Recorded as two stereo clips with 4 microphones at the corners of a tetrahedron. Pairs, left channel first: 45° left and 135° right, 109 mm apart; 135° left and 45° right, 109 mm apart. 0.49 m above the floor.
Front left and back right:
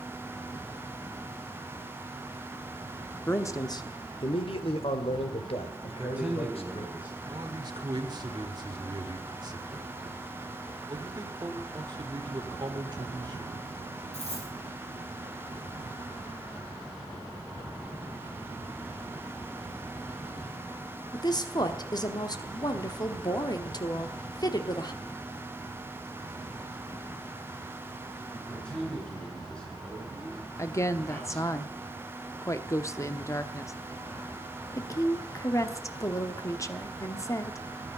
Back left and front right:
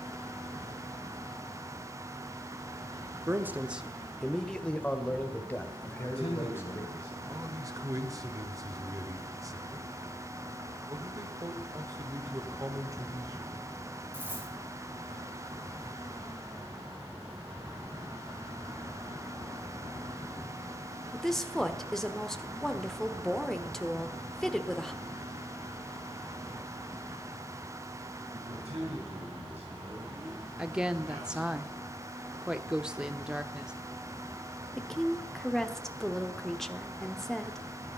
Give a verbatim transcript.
For instance, immediately on learning the death of Harry Rose. All these coincidences really simple. What do they call absolute or common tradition? This foot is a most wonderful boring tool, fitted with a... Again, that sigh, quite ghostly in the darkness. The king caressed the little creature and said,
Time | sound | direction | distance
3.3 | a man speaking | 5° right | 1.0 m
5.8 | a man speaking | 150° left | 2 m
7.3 | a man speaking | 95° right | 1.5 m
14.1 | a dropped coin | 30° left | 8 m
21.1 | a woman speaking | 50° left | 1.2 m
28.3 | a man speaking | 35° right | 4.5 m
30.6 | a woman speaking | 30° left | 0.7 m
34.8 | a woman speaking | 55° left | 1.1 m